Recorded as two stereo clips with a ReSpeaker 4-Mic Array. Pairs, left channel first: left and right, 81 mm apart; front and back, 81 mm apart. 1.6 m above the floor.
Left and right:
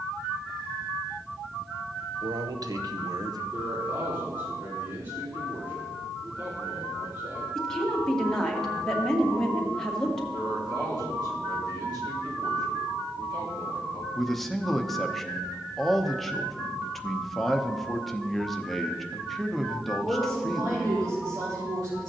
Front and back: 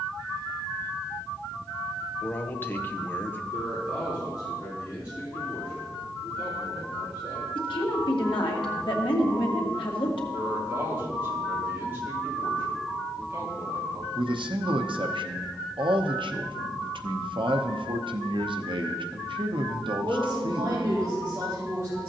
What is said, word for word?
where I will take you wherever. There are thousands who have the instinct of worship without knowing how to satisfy. It cannot be denied that men and women have looked. There are thousands who have the instinct of worship without knowing how to. With a single exception, all the children between five and fourteen years of age appear to have indulged freely. Works of fine noodles in salted water.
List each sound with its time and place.
2.2 s a man speaking: 60° right, 0.8 m
3.5 s a man speaking: 55° right, 3.5 m
7.5 s a woman speaking: 5° left, 1.7 m
10.3 s a man speaking: 115° right, 4.5 m
14.2 s a man speaking: 175° left, 0.8 m
20.0 s a woman speaking: 125° right, 3.5 m